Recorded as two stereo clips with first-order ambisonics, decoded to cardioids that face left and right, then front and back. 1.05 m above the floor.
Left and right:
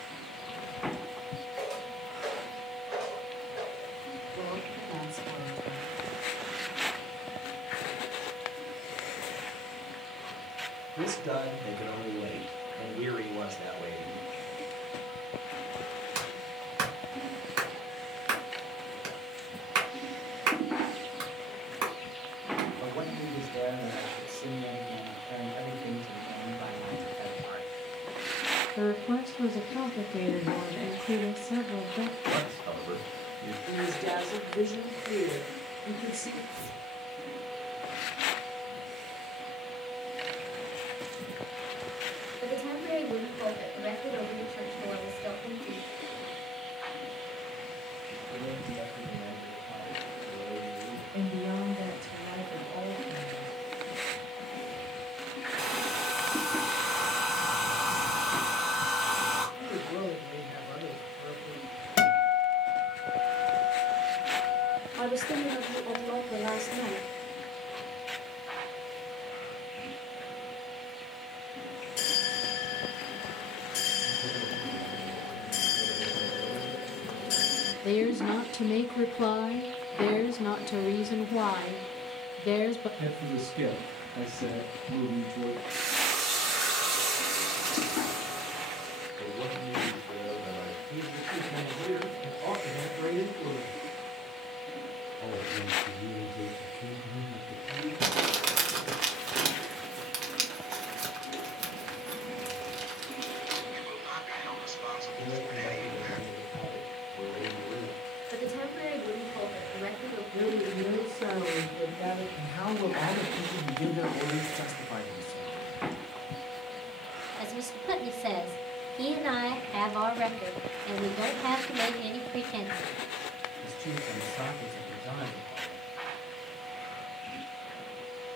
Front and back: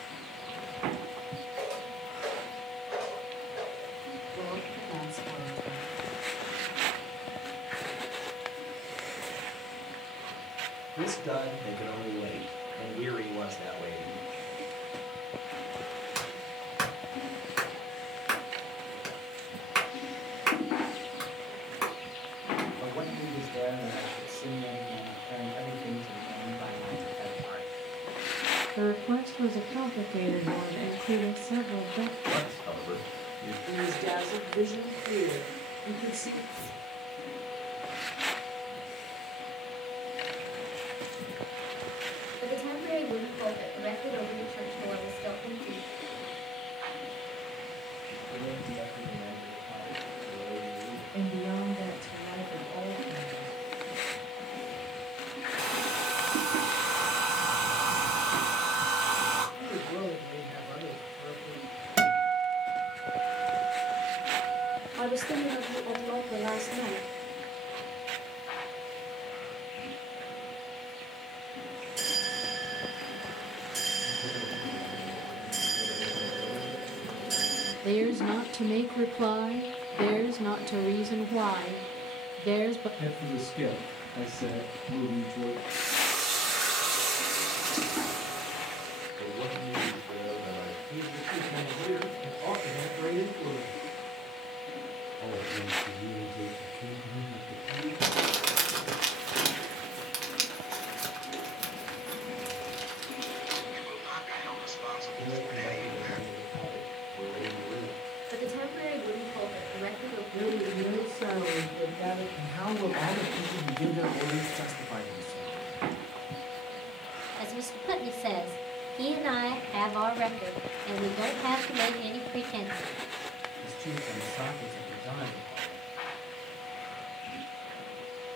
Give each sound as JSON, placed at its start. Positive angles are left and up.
{"t": 1.6, "sound": "footsteps", "azimuth_deg": -165, "distance_m": 2.5}
{"t": 4.3, "sound": "a woman speaking", "azimuth_deg": -120, "distance_m": 2.0}
{"t": 11.0, "sound": "a man speaking", "azimuth_deg": -95, "distance_m": 1.3}
{"t": 16.1, "sound": "a clap", "azimuth_deg": -110, "distance_m": 3.0}
{"t": 22.8, "sound": "a man speaking", "azimuth_deg": -110, "distance_m": 1.3}
{"t": 28.8, "sound": "a woman speaking", "azimuth_deg": 160, "distance_m": 0.7}
{"t": 32.3, "sound": "a man speaking", "azimuth_deg": -80, "distance_m": 0.8}
{"t": 33.7, "sound": "a woman speaking", "azimuth_deg": -150, "distance_m": 2.0}
{"t": 36.5, "sound": "tearing paper", "azimuth_deg": -120, "distance_m": 3.0}
{"t": 42.4, "sound": "a woman speaking", "azimuth_deg": -165, "distance_m": 2.0}
{"t": 48.3, "sound": "a man speaking", "azimuth_deg": -150, "distance_m": 1.9}
{"t": 51.1, "sound": "a woman speaking", "azimuth_deg": -145, "distance_m": 3.0}
{"t": 55.6, "sound": "a hair dryer", "azimuth_deg": 175, "distance_m": 1.9}
{"t": 59.6, "sound": "a man speaking", "azimuth_deg": 105, "distance_m": 1.1}
{"t": 62.0, "sound": "a guitar", "azimuth_deg": 125, "distance_m": 1.4}
{"t": 65.0, "sound": "a woman speaking", "azimuth_deg": -150, "distance_m": 2.0}
{"t": 72.0, "sound": "a bell", "azimuth_deg": 110, "distance_m": 0.5}
{"t": 77.8, "sound": "a woman speaking", "azimuth_deg": 135, "distance_m": 0.7}
{"t": 83.0, "sound": "a man speaking", "azimuth_deg": -75, "distance_m": 1.0}
{"t": 85.7, "sound": "frying", "azimuth_deg": -130, "distance_m": 1.9}
{"t": 89.2, "sound": "a man speaking", "azimuth_deg": -160, "distance_m": 1.1}
{"t": 90.9, "sound": "a man speaking", "azimuth_deg": -140, "distance_m": 3.0}
{"t": 95.2, "sound": "a man speaking", "azimuth_deg": 35, "distance_m": 1.1}
{"t": 98.0, "sound": "crumpling", "azimuth_deg": -135, "distance_m": 1.2}
{"t": 103.7, "sound": "a man speaking", "azimuth_deg": -115, "distance_m": 3.0}
{"t": 105.2, "sound": "a man speaking", "azimuth_deg": 100, "distance_m": 1.1}
{"t": 108.3, "sound": "a woman speaking", "azimuth_deg": -170, "distance_m": 1.5}
{"t": 110.3, "sound": "a woman speaking", "azimuth_deg": -155, "distance_m": 1.1}
{"t": 112.3, "sound": "a man speaking", "azimuth_deg": 90, "distance_m": 1.0}
{"t": 117.4, "sound": "a woman speaking", "azimuth_deg": -145, "distance_m": 0.9}
{"t": 123.6, "sound": "a man speaking", "azimuth_deg": -110, "distance_m": 2.5}